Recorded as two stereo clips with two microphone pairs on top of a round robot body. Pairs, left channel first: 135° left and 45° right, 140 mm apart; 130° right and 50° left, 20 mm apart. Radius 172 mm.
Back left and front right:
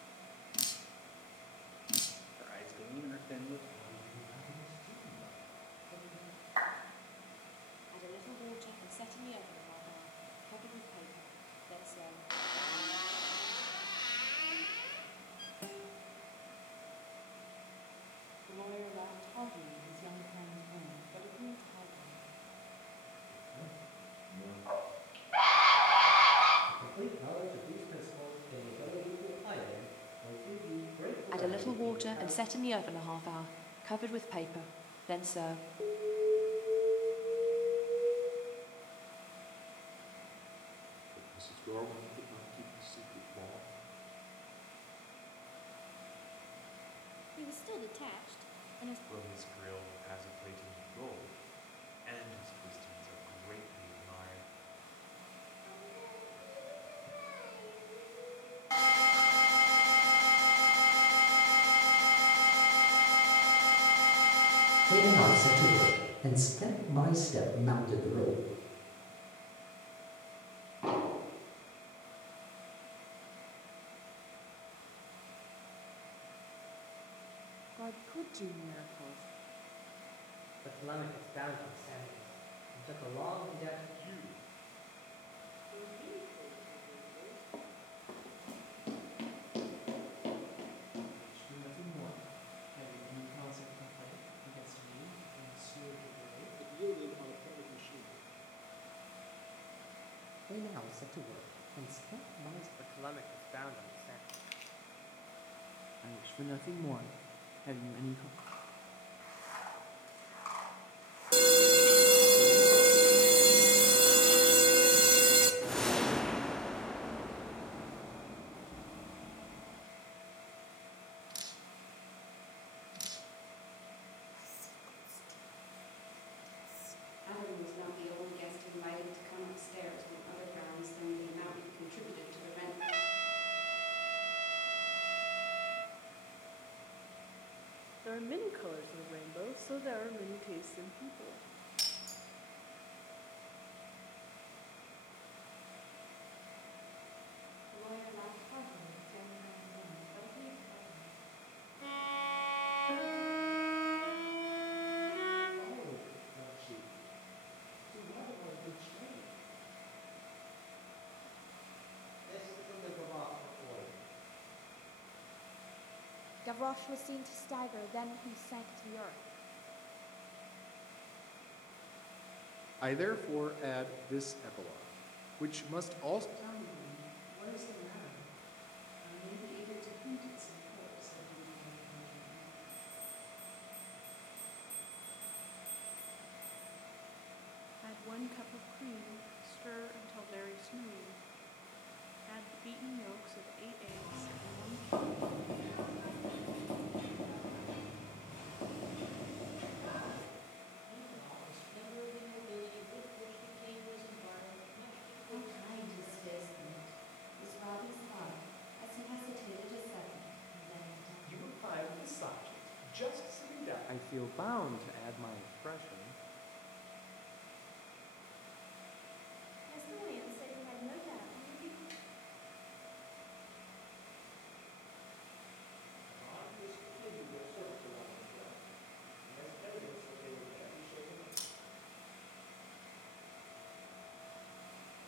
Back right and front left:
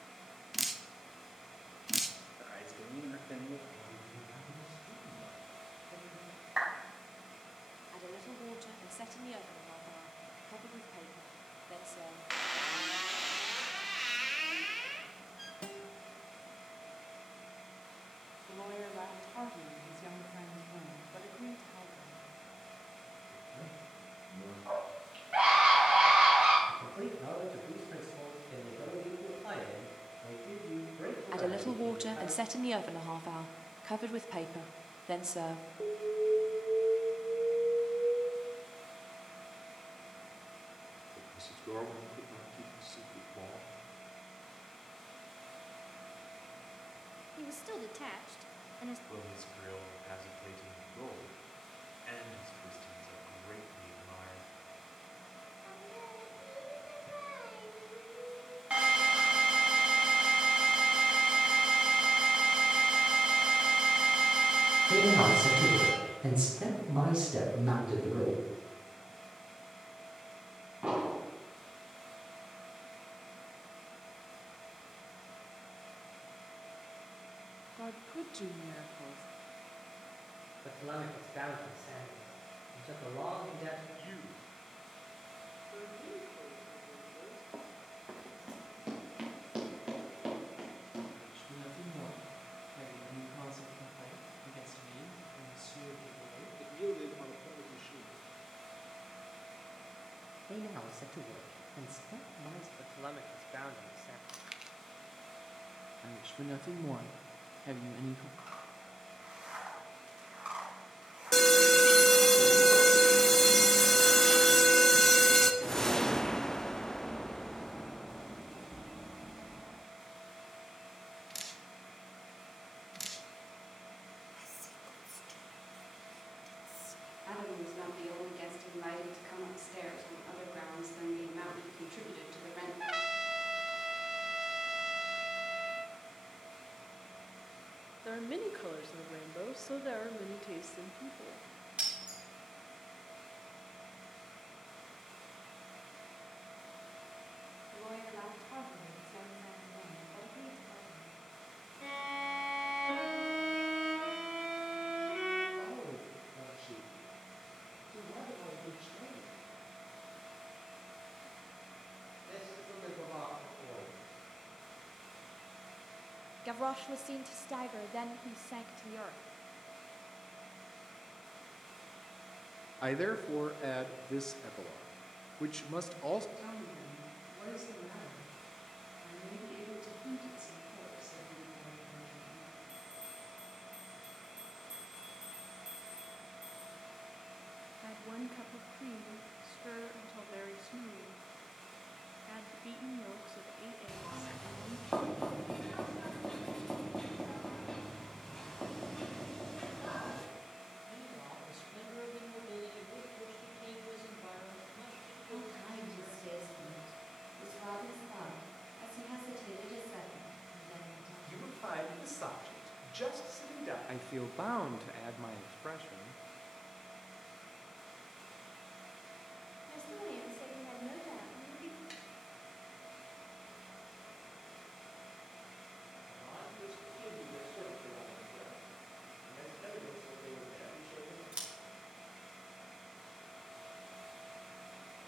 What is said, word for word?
Her eyes gleam or thin with pain. Add a little water and set in the oven a while, cover with paper, then serve. The lawyer laughed heartily at his young friend's whim, but agreed to help him. Complete knowledge of these principles and the ability to apply them will give you great. Add a little water and set in the oven a half hour, covered with paper, then serve. Missus Darwin could not keep the secret long. He was still detached, and his well, his grill agitating gold, and his Christians are greatly admired. He answered to it, and step by step mounted the rope. God could do miracles. But Telemachus was bound to the sandals and took a long and deft view. They now set to work, and step by step Telemachus was bound on the sandals. I wish for nothing more. Have you any Adam was not the only guest invited to come upstairs on other grounds than the amount he contributed to the rent. There are many colors in the rainbow, so there are many tastes in people. The lawyer laughed heartily at his young friend's whim, but agreed to help him. Oh, thought she. So why do I good trade? This is the lip of our boy. Gavroche was seen to stagger, then he sank to the earth. I therefore add this epilogue, which must also... Tell me, what is the matter? I may be able to hint at some hope, said the Add one cup of cream, stir until very smooth. Add the beaten yolks of eight eggs and one cube. Just sitting down, I feel bound to add my expression. Miss Williams said you had no doubt.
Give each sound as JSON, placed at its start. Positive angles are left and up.
{"t": 0.5, "sound": "dripping", "azimuth_deg": 140, "distance_m": 1.1}
{"t": 2.4, "sound": "a man speaking", "azimuth_deg": 55, "distance_m": 1.6}
{"t": 3.7, "sound": "a man speaking", "azimuth_deg": 70, "distance_m": 2.0}
{"t": 6.6, "sound": "a clap", "azimuth_deg": 5, "distance_m": 4.0}
{"t": 7.9, "sound": "a woman speaking", "azimuth_deg": 130, "distance_m": 1.3}
{"t": 12.3, "sound": "a squeak", "azimuth_deg": 155, "distance_m": 0.7}
{"t": 15.6, "sound": "a guitar", "azimuth_deg": -150, "distance_m": 1.2}
{"t": 18.5, "sound": "a woman speaking", "azimuth_deg": -70, "distance_m": 1.6}
{"t": 23.3, "sound": "a man speaking", "azimuth_deg": 50, "distance_m": 6.0}
{"t": 24.6, "sound": "a scream", "azimuth_deg": 50, "distance_m": 5.5}
{"t": 26.7, "sound": "a man speaking", "azimuth_deg": -5, "distance_m": 3.0}
{"t": 31.3, "sound": "a woman speaking", "azimuth_deg": 55, "distance_m": 0.9}
{"t": 35.8, "sound": "an alarm", "azimuth_deg": 30, "distance_m": 1.7}
{"t": 41.2, "sound": "a man speaking", "azimuth_deg": -25, "distance_m": 1.8}
{"t": 47.4, "sound": "a woman speaking", "azimuth_deg": 150, "distance_m": 1.2}
{"t": 49.1, "sound": "a man speaking", "azimuth_deg": -140, "distance_m": 2.0}
{"t": 55.6, "sound": "singing", "azimuth_deg": 120, "distance_m": 1.1}
{"t": 58.7, "sound": "an alarm", "azimuth_deg": 65, "distance_m": 3.0}
{"t": 64.9, "sound": "a man speaking", "azimuth_deg": 75, "distance_m": 4.5}
{"t": 70.8, "sound": "an explosion", "azimuth_deg": 40, "distance_m": 4.5}
{"t": 77.8, "sound": "a woman speaking", "azimuth_deg": -95, "distance_m": 1.0}
{"t": 80.6, "sound": "a man speaking", "azimuth_deg": 65, "distance_m": 2.0}
{"t": 83.9, "sound": "a man speaking", "azimuth_deg": -175, "distance_m": 2.0}
{"t": 85.7, "sound": "a woman speaking", "azimuth_deg": -20, "distance_m": 1.6}
{"t": 87.5, "sound": "running footsteps", "azimuth_deg": 60, "distance_m": 1.0}
{"t": 91.1, "sound": "a woman speaking", "azimuth_deg": 160, "distance_m": 4.5}
{"t": 96.6, "sound": "a man speaking", "azimuth_deg": -65, "distance_m": 1.3}
{"t": 100.5, "sound": "a man speaking", "azimuth_deg": -5, "distance_m": 1.1}
{"t": 102.8, "sound": "a man speaking", "azimuth_deg": 65, "distance_m": 1.0}
{"t": 104.3, "sound": "chewing", "azimuth_deg": 110, "distance_m": 0.9}
{"t": 106.0, "sound": "a woman speaking", "azimuth_deg": 70, "distance_m": 0.9}
{"t": 108.4, "sound": "a zipper", "azimuth_deg": 60, "distance_m": 2.5}
{"t": 111.3, "sound": "an alarm", "azimuth_deg": -75, "distance_m": 1.1}
{"t": 115.6, "sound": "a whoosh", "azimuth_deg": -140, "distance_m": 0.5}
{"t": 121.3, "sound": "dripping", "azimuth_deg": -65, "distance_m": 1.0}
{"t": 124.3, "sound": "whispering", "azimuth_deg": 170, "distance_m": 1.0}
{"t": 127.3, "sound": "a woman speaking", "azimuth_deg": 105, "distance_m": 3.5}
{"t": 132.8, "sound": "a trumpet", "azimuth_deg": -25, "distance_m": 0.5}
{"t": 138.1, "sound": "a woman speaking", "azimuth_deg": -105, "distance_m": 0.9}
{"t": 141.8, "sound": "breaking glass", "azimuth_deg": 45, "distance_m": 2.5}
{"t": 147.7, "sound": "a woman speaking", "azimuth_deg": 145, "distance_m": 4.0}
{"t": 151.8, "sound": "a violin", "azimuth_deg": 70, "distance_m": 3.5}
{"t": 155.6, "sound": "a woman speaking", "azimuth_deg": 105, "distance_m": 3.5}
{"t": 162.3, "sound": "a man speaking", "azimuth_deg": 70, "distance_m": 3.0}
{"t": 166.4, "sound": "a woman speaking", "azimuth_deg": 105, "distance_m": 0.9}
{"t": 172.8, "sound": "a man speaking", "azimuth_deg": -140, "distance_m": 1.0}
{"t": 176.4, "sound": "a woman speaking", "azimuth_deg": 80, "distance_m": 4.0}
{"t": 182.7, "sound": "a bell", "azimuth_deg": 65, "distance_m": 3.5}
{"t": 187.8, "sound": "a woman speaking", "azimuth_deg": 35, "distance_m": 1.2}
{"t": 193.9, "sound": "knocking", "azimuth_deg": 160, "distance_m": 2.5}
{"t": 200.8, "sound": "a man speaking", "azimuth_deg": 115, "distance_m": 5.0}
{"t": 205.3, "sound": "a woman speaking", "azimuth_deg": 70, "distance_m": 5.5}
{"t": 211.3, "sound": "a man speaking", "azimuth_deg": 140, "distance_m": 3.0}
{"t": 213.9, "sound": "a man speaking", "azimuth_deg": 140, "distance_m": 0.9}
{"t": 219.7, "sound": "a woman speaking", "azimuth_deg": -145, "distance_m": 2.5}
{"t": 221.9, "sound": "tapping", "azimuth_deg": 120, "distance_m": 3.0}
{"t": 226.1, "sound": "a man speaking", "azimuth_deg": 85, "distance_m": 7.0}
{"t": 231.3, "sound": "scissors", "azimuth_deg": 65, "distance_m": 2.5}